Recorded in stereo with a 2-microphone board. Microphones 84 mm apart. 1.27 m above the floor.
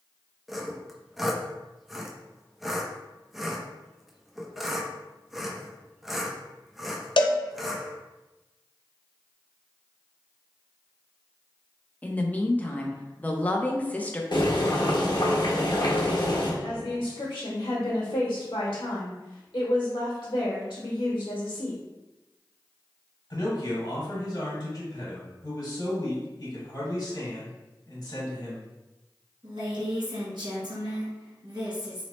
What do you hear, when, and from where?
0.5 s sawing: centre (ahead or behind), 0.5 m
7.2 s a cowbell: 65° left (ahead or behind), 0.5 m
12.0 s a woman speaking: 20° left (ahead or behind), 0.6 m
14.3 s boiling: 70° left (ahead or behind), 0.9 m
16.6 s a woman speaking: 85° left, 1.0 m
23.3 s a man speaking: 45° left (ahead or behind), 1.4 m
29.4 s a woman speaking: 65° right (ahead or behind), 1.6 m